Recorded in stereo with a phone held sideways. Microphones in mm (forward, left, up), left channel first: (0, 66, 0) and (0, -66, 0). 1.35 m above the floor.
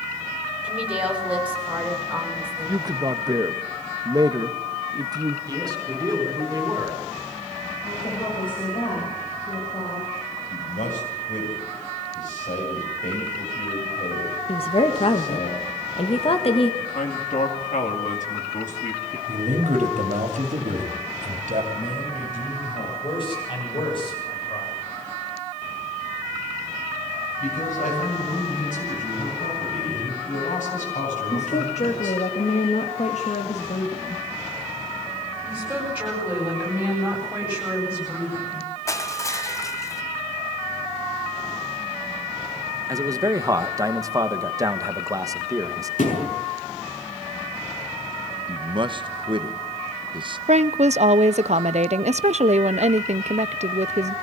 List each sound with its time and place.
0.6 s a woman speaking: 10° right (ahead or behind), 5 m
2.7 s a man speaking: 30° right (ahead or behind), 1.1 m
5.5 s a man speaking: 25° right (ahead or behind), 6 m
7.8 s a woman speaking: 40° left (ahead or behind), 6.5 m
10.5 s a man speaking: 85° left, 8.5 m
14.5 s a woman speaking: 50° left (ahead or behind), 2 m
16.8 s a man speaking: 75° left (ahead or behind), 2.5 m
19.3 s a man speaking: 70° right (ahead or behind), 3 m
21.7 s a man speaking: 80° left, 8 m
23.0 s a man speaking: 40° left (ahead or behind), 8.5 m
27.4 s a man speaking: 90° left, 9 m
31.3 s a woman speaking: 65° left (ahead or behind), 2 m
35.5 s a woman speaking: 10° right (ahead or behind), 9.5 m
38.9 s crushing: 25° left (ahead or behind), 1.3 m
42.9 s a man speaking: 25° right (ahead or behind), 1.5 m
46.0 s a thud: 85° left, 6.5 m
48.5 s a man speaking: 40° right (ahead or behind), 1.1 m
50.5 s a woman speaking: 60° right (ahead or behind), 0.5 m